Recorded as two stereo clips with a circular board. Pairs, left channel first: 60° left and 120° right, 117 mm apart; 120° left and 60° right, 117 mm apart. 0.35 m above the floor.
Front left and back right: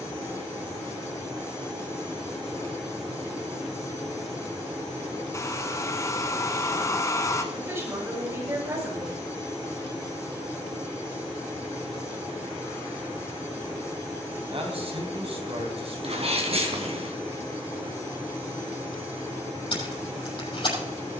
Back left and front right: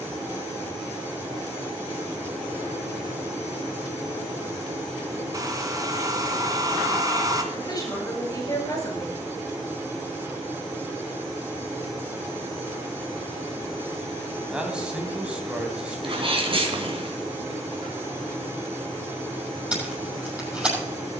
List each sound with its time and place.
5.3 s a hair dryer: 5° right, 1.5 m
7.5 s a woman speaking: 175° left, 7.5 m
14.5 s a man speaking: 145° right, 3 m
16.0 s a sneeze: 100° right, 3 m
19.7 s tape being pulled: 20° left, 6.5 m